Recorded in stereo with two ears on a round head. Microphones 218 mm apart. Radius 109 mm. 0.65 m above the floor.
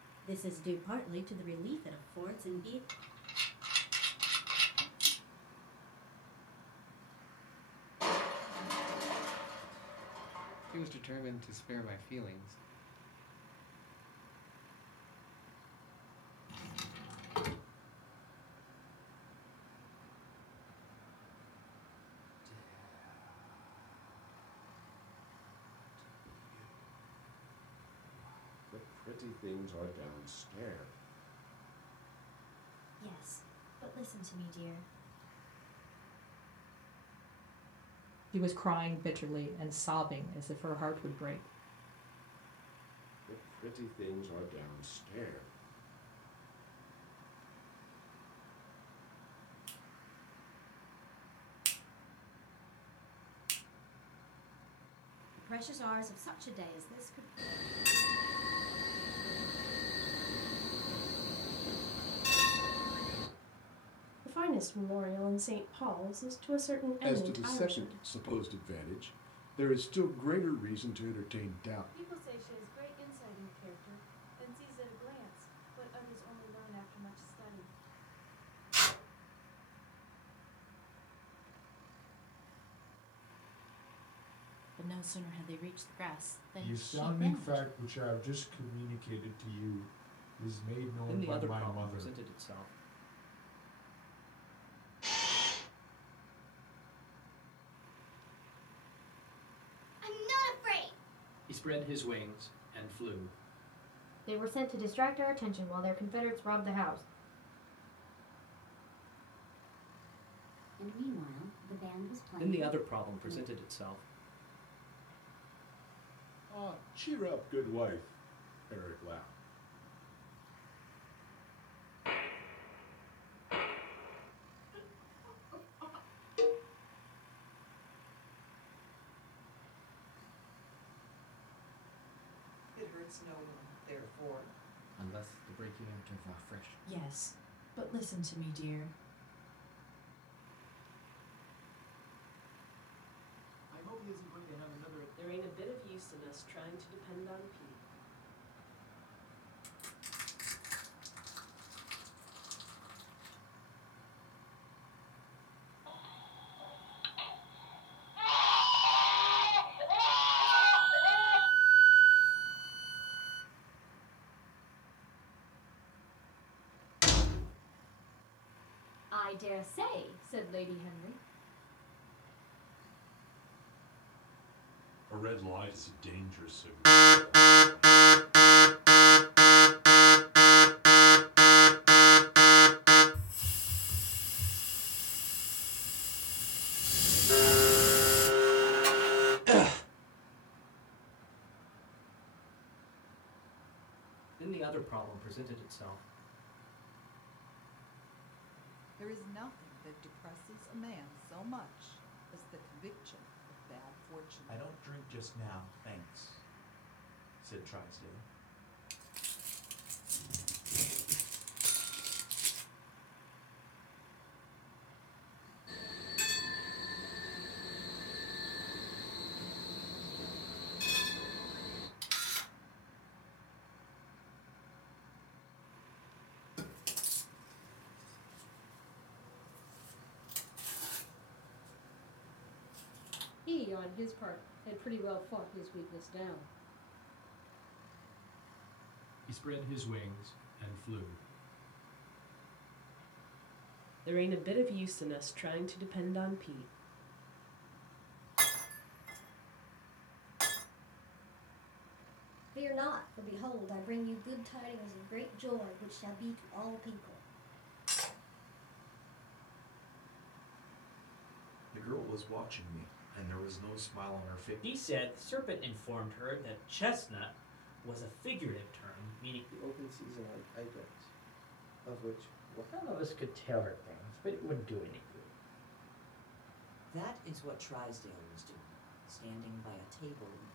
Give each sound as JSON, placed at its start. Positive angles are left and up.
{"t": 0.2, "sound": "a woman speaking", "side_deg": 10, "distance_m": 0.7}
{"t": 2.9, "sound": "breathing", "side_deg": -20, "distance_m": 1.0}
{"t": 8.0, "sound": "crushing", "side_deg": 5, "distance_m": 1.9}
{"t": 10.7, "sound": "a man speaking", "side_deg": 35, "distance_m": 0.6}
{"t": 16.5, "sound": "a drawer", "side_deg": 90, "distance_m": 0.8}
{"t": 22.4, "sound": "whispering", "side_deg": -40, "distance_m": 1.8}
{"t": 28.7, "sound": "a man speaking", "side_deg": -15, "distance_m": 0.7}
{"t": 33.0, "sound": "a woman speaking", "side_deg": -10, "distance_m": 2.0}
{"t": 38.3, "sound": "a woman speaking", "side_deg": -15, "distance_m": 0.5}
{"t": 43.3, "sound": "a man speaking", "side_deg": 35, "distance_m": 0.9}
{"t": 49.7, "sound": "a clap", "side_deg": -50, "distance_m": 0.5}
{"t": 55.4, "sound": "a woman speaking", "side_deg": -40, "distance_m": 0.8}
{"t": 57.4, "sound": "a bell", "side_deg": 30, "distance_m": 0.7}
{"t": 64.2, "sound": "a woman speaking", "side_deg": -30, "distance_m": 0.9}
{"t": 67.0, "sound": "a man speaking", "side_deg": 25, "distance_m": 0.6}
{"t": 71.9, "sound": "a woman speaking", "side_deg": -60, "distance_m": 2.0}
{"t": 78.7, "sound": "tearing paper", "side_deg": -75, "distance_m": 2.5}
{"t": 84.8, "sound": "a woman speaking", "side_deg": -5, "distance_m": 0.6}
{"t": 86.6, "sound": "a man speaking", "side_deg": 15, "distance_m": 1.8}
{"t": 91.1, "sound": "a man speaking", "side_deg": -25, "distance_m": 0.6}
{"t": 95.0, "sound": "a camera shutter", "side_deg": 0, "distance_m": 1.0}
{"t": 100.0, "sound": "a shout", "side_deg": -45, "distance_m": 1.2}
{"t": 101.5, "sound": "a man speaking", "side_deg": -40, "distance_m": 1.6}
{"t": 104.3, "sound": "a woman speaking", "side_deg": -20, "distance_m": 1.0}
{"t": 110.8, "sound": "a woman speaking", "side_deg": -40, "distance_m": 1.3}
{"t": 112.4, "sound": "a man speaking", "side_deg": -30, "distance_m": 0.6}
{"t": 116.5, "sound": "a man speaking", "side_deg": 15, "distance_m": 0.8}
{"t": 122.0, "sound": "a gunshot", "side_deg": 65, "distance_m": 0.8}
{"t": 124.7, "sound": "laughter", "side_deg": -75, "distance_m": 2.5}
{"t": 126.4, "sound": "a cowbell", "side_deg": 30, "distance_m": 0.6}
{"t": 132.8, "sound": "a woman speaking", "side_deg": -80, "distance_m": 2.5}
{"t": 135.0, "sound": "a man speaking", "side_deg": -20, "distance_m": 0.7}
{"t": 136.9, "sound": "a woman speaking", "side_deg": 15, "distance_m": 1.1}
{"t": 143.7, "sound": "a man speaking", "side_deg": -70, "distance_m": 3.0}
{"t": 145.2, "sound": "a woman speaking", "side_deg": 0, "distance_m": 2.0}
{"t": 149.6, "sound": "crushing", "side_deg": 20, "distance_m": 1.5}
{"t": 155.9, "sound": "a baby crying", "side_deg": 75, "distance_m": 0.8}
{"t": 160.5, "sound": "a flute", "side_deg": 70, "distance_m": 1.5}
{"t": 167.0, "sound": "a door slam", "side_deg": 50, "distance_m": 0.9}
{"t": 169.1, "sound": "a woman speaking", "side_deg": 25, "distance_m": 1.4}
{"t": 175.1, "sound": "a man speaking", "side_deg": -25, "distance_m": 1.7}
{"t": 176.8, "sound": "an alarm", "side_deg": -55, "distance_m": 0.8}
{"t": 183.1, "sound": "a hiss", "side_deg": 75, "distance_m": 1.1}
{"t": 187.3, "sound": "a blender", "side_deg": -60, "distance_m": 1.7}
{"t": 189.5, "sound": "a gasp", "side_deg": -85, "distance_m": 0.6}
{"t": 194.4, "sound": "a man speaking", "side_deg": 50, "distance_m": 1.5}
{"t": 199.0, "sound": "a woman speaking", "side_deg": -5, "distance_m": 0.5}
{"t": 204.5, "sound": "a man speaking", "side_deg": 10, "distance_m": 1.3}
{"t": 208.9, "sound": "crumpling", "side_deg": -35, "distance_m": 0.6}
{"t": 211.6, "sound": "a buzzer", "side_deg": -20, "distance_m": 0.5}
{"t": 215.7, "sound": "a bell", "side_deg": 35, "distance_m": 0.8}
{"t": 222.0, "sound": "a camera shutter", "side_deg": -30, "distance_m": 1.8}
{"t": 226.6, "sound": "chewing", "side_deg": -20, "distance_m": 1.7}
{"t": 233.5, "sound": "a woman speaking", "side_deg": 20, "distance_m": 0.9}
{"t": 239.3, "sound": "a man speaking", "side_deg": 60, "distance_m": 1.7}
{"t": 244.1, "sound": "a woman speaking", "side_deg": -30, "distance_m": 0.6}
{"t": 248.4, "sound": "breaking glass", "side_deg": -85, "distance_m": 2.0}
{"t": 252.6, "sound": "a woman speaking", "side_deg": -25, "distance_m": 1.2}
{"t": 257.9, "sound": "cutlery clinking", "side_deg": -5, "distance_m": 1.0}
{"t": 261.7, "sound": "a man speaking", "side_deg": -70, "distance_m": 2.5}
{"t": 264.6, "sound": "a man speaking", "side_deg": 10, "distance_m": 0.9}
{"t": 269.5, "sound": "a man speaking", "side_deg": 0, "distance_m": 1.6}
{"t": 272.7, "sound": "a man speaking", "side_deg": 5, "distance_m": 1.1}
{"t": 276.9, "sound": "a man speaking", "side_deg": -15, "distance_m": 1.5}